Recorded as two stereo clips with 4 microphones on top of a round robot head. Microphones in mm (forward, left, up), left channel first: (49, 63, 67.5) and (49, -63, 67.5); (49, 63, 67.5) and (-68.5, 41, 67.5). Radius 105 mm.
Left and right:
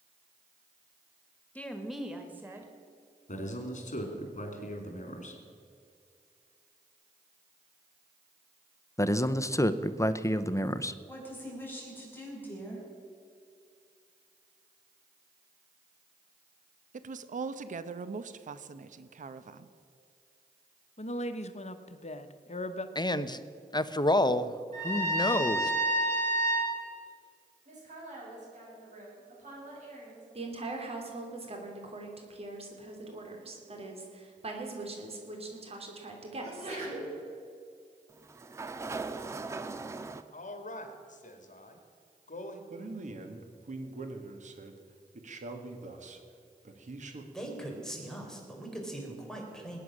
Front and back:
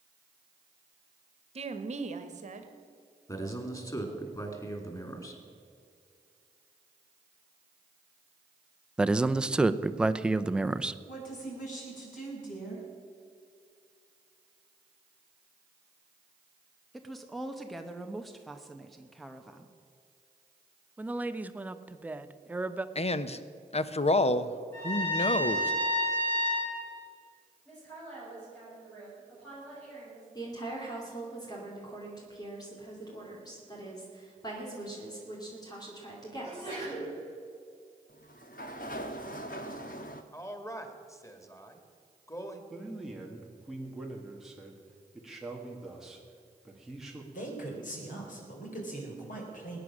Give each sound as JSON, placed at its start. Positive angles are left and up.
{"t": 1.6, "sound": "a woman speaking", "azimuth_deg": 170, "distance_m": 1.3}
{"t": 3.3, "sound": "a man speaking", "azimuth_deg": 70, "distance_m": 3.0}
{"t": 9.0, "sound": "a man speaking", "azimuth_deg": 115, "distance_m": 0.7}
{"t": 11.1, "sound": "a woman speaking", "azimuth_deg": 15, "distance_m": 5.5}
{"t": 16.9, "sound": "a woman speaking", "azimuth_deg": -80, "distance_m": 0.8}
{"t": 21.0, "sound": "a woman speaking", "azimuth_deg": 115, "distance_m": 0.9}
{"t": 22.9, "sound": "a man speaking", "azimuth_deg": 35, "distance_m": 0.8}
{"t": 24.7, "sound": "a trumpet", "azimuth_deg": -65, "distance_m": 7.0}
{"t": 27.6, "sound": "a woman speaking", "azimuth_deg": -70, "distance_m": 7.0}
{"t": 30.4, "sound": "a woman speaking", "azimuth_deg": -50, "distance_m": 3.0}
{"t": 36.4, "sound": "a sneeze", "azimuth_deg": -55, "distance_m": 4.5}
{"t": 38.1, "sound": "a sliding door", "azimuth_deg": -25, "distance_m": 0.6}
{"t": 40.3, "sound": "a man speaking", "azimuth_deg": 75, "distance_m": 2.0}
{"t": 42.7, "sound": "a man speaking", "azimuth_deg": -85, "distance_m": 2.0}
{"t": 47.3, "sound": "a man speaking", "azimuth_deg": 5, "distance_m": 4.0}